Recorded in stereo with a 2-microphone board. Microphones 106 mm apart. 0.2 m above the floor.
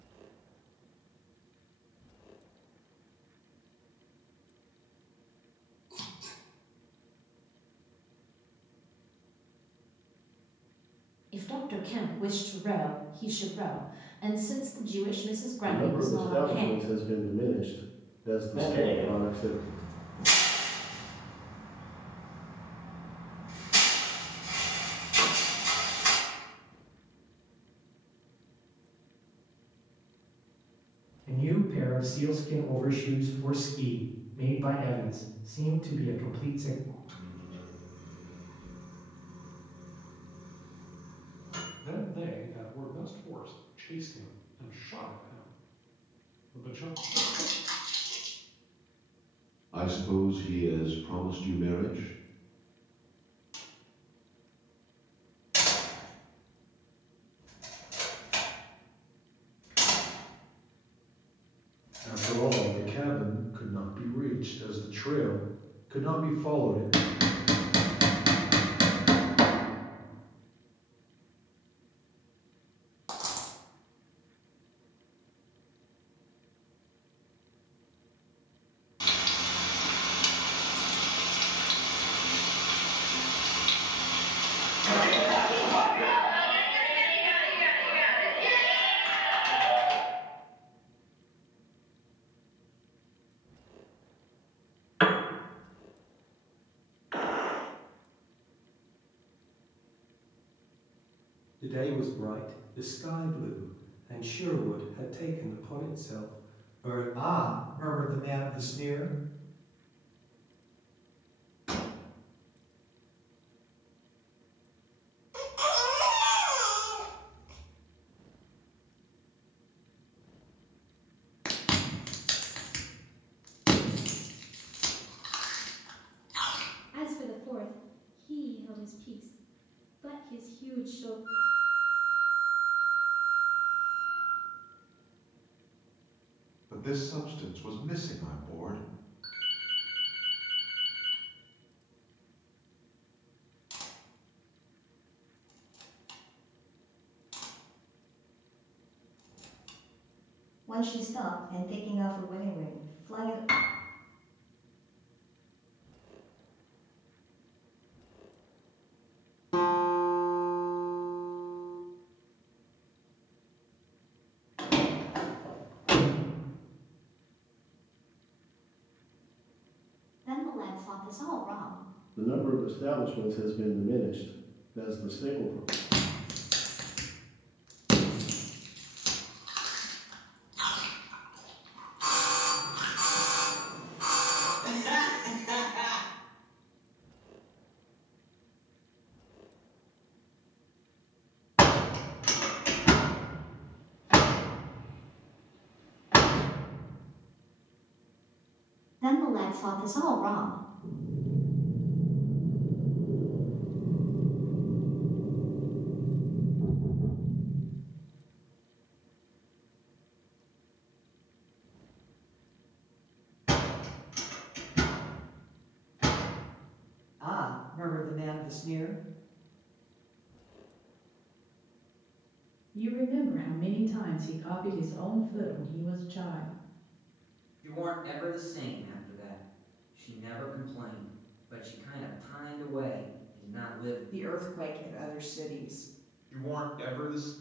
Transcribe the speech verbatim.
If Doctor Kemp wished to row, he should row, and since the Jewish Missus The Grundy number was of not on establishments hand, has been diminished as the stamp Okay. products that A new pair of sealskin overshoes for ski, made by Evans, seemed to be a complete success. Then they, at their best force, chased him and shot at him. The jump. I suppose he has promised you marriage? After all, the cabin could not be reached, as the trail could not be followed. In The day was bright, the sky blue, and Sherwood had taken upon itself. Er, ah, murmured the man of the sneer. As for the fourth, he held his peace, but his huge shoulder. But this substance was missing on board. Once she stopped and, taking off her wedding ring, flung it. Then the lad thought this all wrong. The number of establishments has been diminished as the staple pro- Then the lad thought this all wrong. Ah, murmured the man of the sneer. You remember how many times he copied his own foot when he was a child. You weren't ever the same after that. She never complained, but she kind of pined away and did not live. The earthquake in other cities. You weren't ever the same.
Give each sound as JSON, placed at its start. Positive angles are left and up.
{"t": 5.9, "sound": "scissors", "side_deg": -60, "distance_m": 0.9}
{"t": 11.3, "sound": "a woman speaking", "side_deg": -15, "distance_m": 1.0}
{"t": 15.7, "sound": "a man speaking", "side_deg": 15, "distance_m": 1.0}
{"t": 18.6, "sound": "a rattle", "side_deg": -20, "distance_m": 1.8}
{"t": 25.2, "sound": "a snare drum", "side_deg": -30, "distance_m": 1.2}
{"t": 31.3, "sound": "a man speaking", "side_deg": -10, "distance_m": 1.7}
{"t": 36.9, "sound": "a microwave", "side_deg": -60, "distance_m": 1.6}
{"t": 41.8, "sound": "a man speaking", "side_deg": 20, "distance_m": 1.1}
{"t": 47.0, "sound": "crumpling", "side_deg": -40, "distance_m": 0.9}
{"t": 49.7, "sound": "a man speaking", "side_deg": -20, "distance_m": 1.1}
{"t": 53.5, "sound": "a snare drum", "side_deg": 25, "distance_m": 1.1}
{"t": 55.5, "sound": "a camera shutter", "side_deg": -25, "distance_m": 1.4}
{"t": 62.0, "sound": "a man speaking", "side_deg": -10, "distance_m": 1.0}
{"t": 66.9, "sound": "hammering", "side_deg": -50, "distance_m": 0.7}
{"t": 73.1, "sound": "a dropped coin", "side_deg": -40, "distance_m": 0.6}
{"t": 79.0, "sound": "frying", "side_deg": 40, "distance_m": 0.5}
{"t": 84.8, "sound": "a shout", "side_deg": -25, "distance_m": 1.9}
{"t": 95.0, "sound": "a piano", "side_deg": 5, "distance_m": 1.0}
{"t": 97.1, "sound": "a gunshot", "side_deg": 5, "distance_m": 0.7}
{"t": 101.6, "sound": "a man speaking", "side_deg": 20, "distance_m": 1.0}
{"t": 107.2, "sound": "a man speaking", "side_deg": 20, "distance_m": 1.4}
{"t": 111.7, "sound": "a pop", "side_deg": -10, "distance_m": 1.6}
{"t": 115.3, "sound": "a baby crying", "side_deg": -20, "distance_m": 0.6}
{"t": 121.5, "sound": "chewing", "side_deg": 10, "distance_m": 0.5}
{"t": 126.9, "sound": "a woman speaking", "side_deg": -40, "distance_m": 2.0}
{"t": 131.2, "sound": "a flute", "side_deg": -35, "distance_m": 1.1}
{"t": 136.7, "sound": "a man speaking", "side_deg": -20, "distance_m": 1.4}
{"t": 139.2, "sound": "a ringtone", "side_deg": -40, "distance_m": 0.7}
{"t": 143.7, "sound": "a camera shutter", "side_deg": 55, "distance_m": 0.5}
{"t": 150.7, "sound": "a woman speaking", "side_deg": 15, "distance_m": 1.4}
{"t": 153.5, "sound": "a piano", "side_deg": 5, "distance_m": 1.2}
{"t": 159.5, "sound": "a guitar", "side_deg": 50, "distance_m": 0.5}
{"t": 164.6, "sound": "a door slam", "side_deg": 10, "distance_m": 0.7}
{"t": 170.2, "sound": "a woman speaking", "side_deg": -15, "distance_m": 1.3}
{"t": 172.2, "sound": "a man speaking", "side_deg": 5, "distance_m": 1.7}
{"t": 175.7, "sound": "chewing", "side_deg": -60, "distance_m": 0.6}
{"t": 182.0, "sound": "a doorbell", "side_deg": -15, "distance_m": 1.4}
{"t": 184.6, "sound": "laughter", "side_deg": -30, "distance_m": 1.9}
{"t": 191.6, "sound": "a door slam", "side_deg": 20, "distance_m": 0.7}
{"t": 196.3, "sound": "a whoosh", "side_deg": 25, "distance_m": 1.3}
{"t": 199.0, "sound": "a woman speaking", "side_deg": -25, "distance_m": 1.2}
{"t": 200.8, "sound": "breathing", "side_deg": -55, "distance_m": 1.1}
{"t": 206.6, "sound": "knocking", "side_deg": -5, "distance_m": 1.4}
{"t": 213.5, "sound": "a door slam", "side_deg": -25, "distance_m": 1.8}
{"t": 217.2, "sound": "a man speaking", "side_deg": -20, "distance_m": 1.0}
{"t": 222.7, "sound": "a woman speaking", "side_deg": 15, "distance_m": 1.3}
{"t": 227.6, "sound": "a man speaking", "side_deg": -35, "distance_m": 1.9}
{"t": 234.1, "sound": "a woman speaking", "side_deg": 5, "distance_m": 1.8}
{"t": 236.3, "sound": "a man speaking", "side_deg": -5, "distance_m": 1.9}